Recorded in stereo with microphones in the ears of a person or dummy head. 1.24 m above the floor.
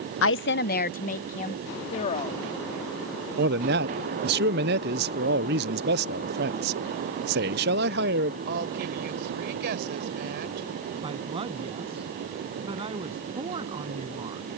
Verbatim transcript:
I sent him there to make him thorough. More than that, Monsieur Manette is, for all reasons, best known to friends. Say, shall I hire a... I'll give you three guesses, Matt. By blood, yes. But I was born on Mulan.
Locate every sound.
0.2 s a woman speaking: 60° left (ahead or behind); by 2.4 s 35° left (ahead or behind)
3.4 s a man speaking: 50° right (ahead or behind)
8.5 s a woman speaking: 55° right (ahead or behind)
11.0 s a woman speaking: 30° right (ahead or behind)